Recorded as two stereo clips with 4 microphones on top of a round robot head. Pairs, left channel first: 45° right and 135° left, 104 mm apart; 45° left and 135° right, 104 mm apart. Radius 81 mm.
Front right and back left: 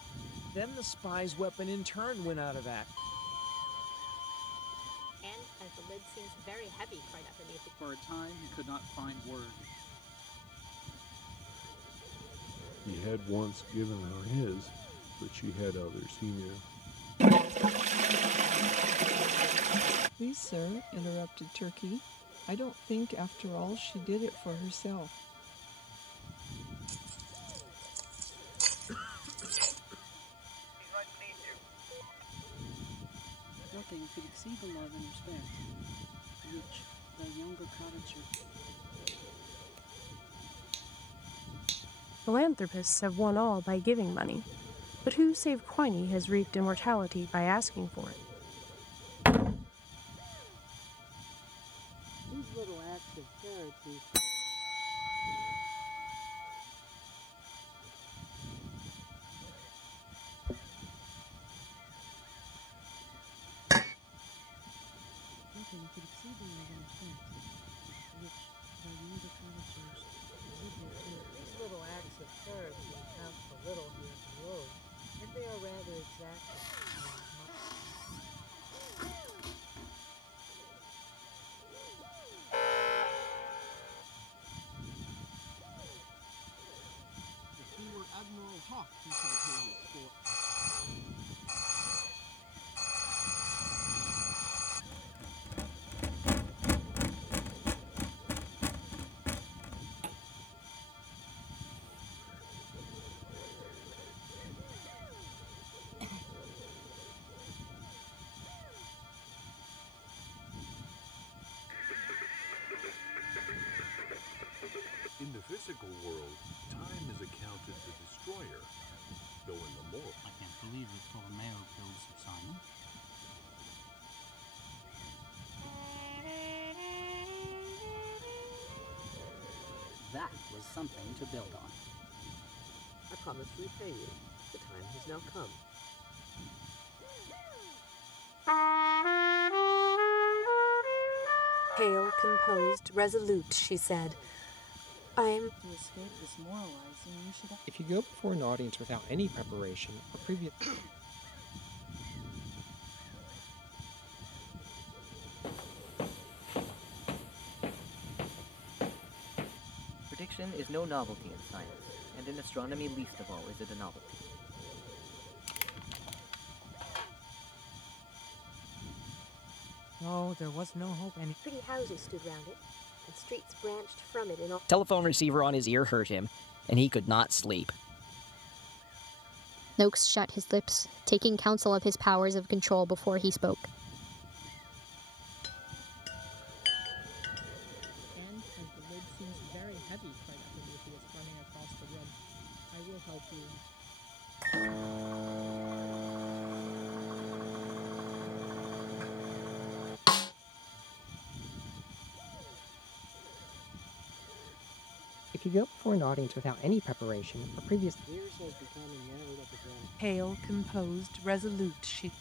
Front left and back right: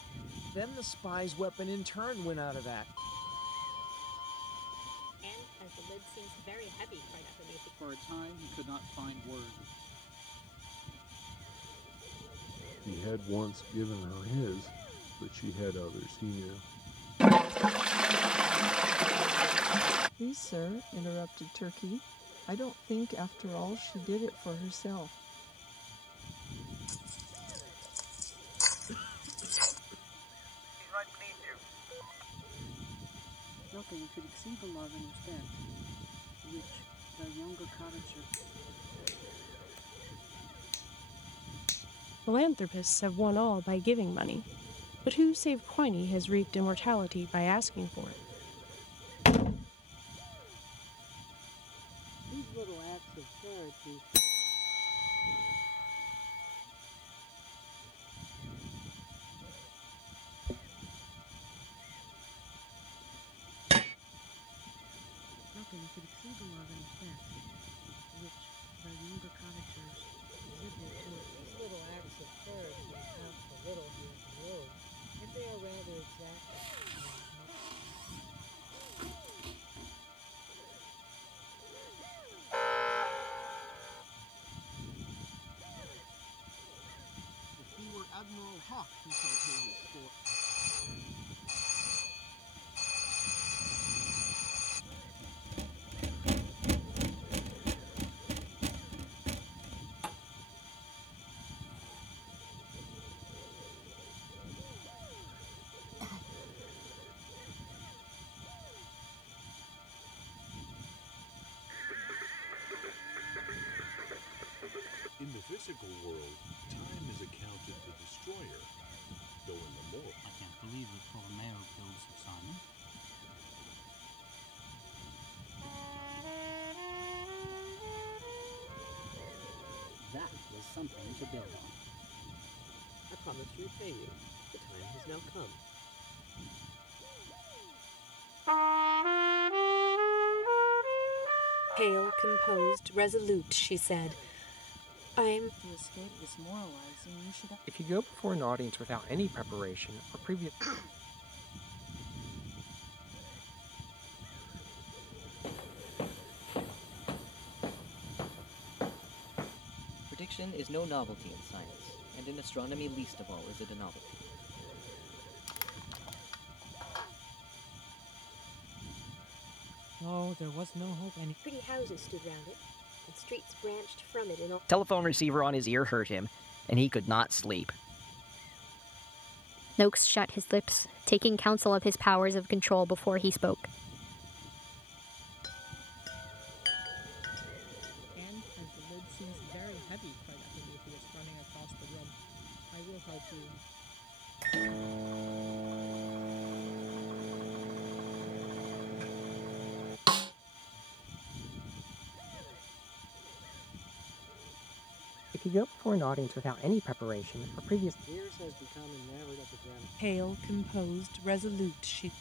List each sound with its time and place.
0.5 s a woman speaking: 5° right
3.0 s a violin: 10° right
5.2 s a woman speaking: 45° left
7.8 s a man speaking: 95° right
12.8 s a man speaking: 10° right
17.2 s a toilet flushing: 140° left
20.2 s a woman speaking: 15° right
26.9 s tearing paper: 105° left
28.9 s a cough: 50° left
30.8 s a man speaking: 150° left
33.7 s a woman speaking: 25° right
38.3 s a finger snap: 110° left
42.3 s a woman speaking: 20° left
49.2 s a door slam: 60° left
52.3 s a man speaking: 80° left
54.1 s a bell: 45° left
60.5 s knocking: 165° right
65.5 s a woman speaking: 145° left
71.3 s a man speaking: 110° right
76.5 s a cupboard door: 95° right
82.5 s an alarm: 40° right
87.6 s a man speaking: 90° left
89.1 s a doorbell: 25° left
94.9 s a rattle: 115° right
100.0 s a thud: 140° left
106.0 s a cough: 165° left
111.7 s singing: 75° right
115.2 s a man speaking: 30° left
120.2 s a man speaking: straight ahead
125.6 s a trumpet: 170° left
130.0 s a man speaking: 130° right
133.1 s a man speaking: 20° left
138.5 s a trumpet: 90° right
141.8 s a woman speaking: 20° left
145.6 s a woman speaking: 90° left
147.7 s a man speaking: 150° left
150.6 s a cough: 160° left
155.4 s footsteps: 5° left; by 159.6 s 25° right
160.1 s a man speaking: 65° left
165.5 s crushing: 10° right
170.0 s a man speaking: 105° right
171.4 s a woman speaking: 20° left
174.7 s a man speaking: 35° right
179.8 s a woman speaking: 110° left
185.4 s a chime: 15° right
188.2 s a woman speaking: 85° left
194.4 s a microwave: 160° right
200.1 s a snare drum: 90° right
205.3 s a man speaking: 25° right
208.1 s a man speaking: 105° left
210.0 s a woman speaking: 40° left